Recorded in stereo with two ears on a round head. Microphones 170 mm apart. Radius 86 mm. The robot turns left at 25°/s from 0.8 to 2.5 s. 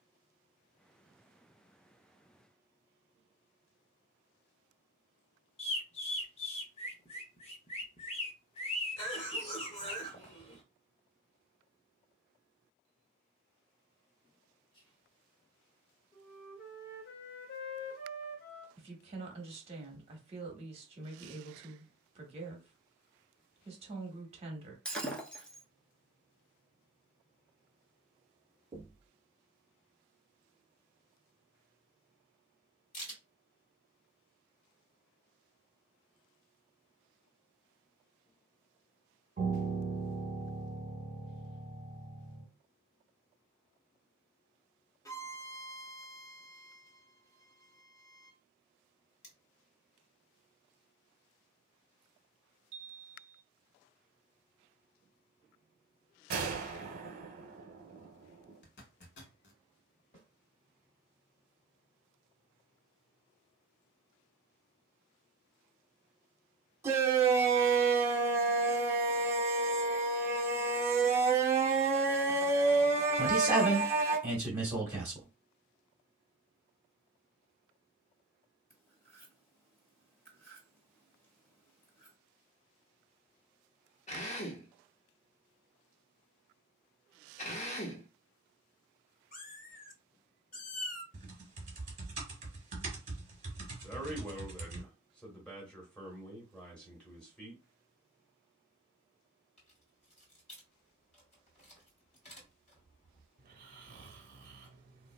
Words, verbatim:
If you cannot understand, I feel at least you may be able to forgive. His tone grew tender. Twenty-seven, answered Miss Oldcastle. Very well, then, said the Badger firmly, rising to his feet.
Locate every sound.
5.6 s a bird: 35° left (ahead or behind), 0.6 m
9.0 s a cough: 35° left (ahead or behind), 1.7 m
14.7 s whispering: 25° left (ahead or behind), 0.8 m
16.1 s a flute: 50° left (ahead or behind), 1.1 m
18.8 s a woman speaking: 30° right (ahead or behind), 1.0 m
24.9 s breaking glass: 5° left (ahead or behind), 0.7 m
28.7 s knocking: 30° right (ahead or behind), 0.5 m
32.9 s a crack: 40° left (ahead or behind), 1.8 m
39.4 s a piano: 35° right (ahead or behind), 1.5 m
45.0 s a violin: 15° left (ahead or behind), 0.5 m
49.2 s cutlery clinking: 40° left (ahead or behind), 1.0 m
52.7 s a chime: 55° right (ahead or behind), 0.6 m
56.3 s a gunshot: 55° right (ahead or behind), 0.9 m
58.6 s a zipper: 60° left (ahead or behind), 0.9 m
60.1 s a snare drum: 40° left (ahead or behind), 1.5 m
66.8 s a shout: 15° right (ahead or behind), 0.8 m
73.2 s a man speaking: 10° right (ahead or behind), 1.0 m
78.7 s cutlery clinking: 15° left (ahead or behind), 1.5 m
84.1 s a drill: 35° left (ahead or behind), 0.7 m
89.3 s a cat meowing: 50° left (ahead or behind), 0.8 m
91.1 s typing on a keyboard: 35° right (ahead or behind), 1.7 m
93.8 s a man speaking: 5° left (ahead or behind), 1.2 m
99.6 s keys jangling: 40° left (ahead or behind), 1.5 m
103.4 s snoring: 55° right (ahead or behind), 1.0 m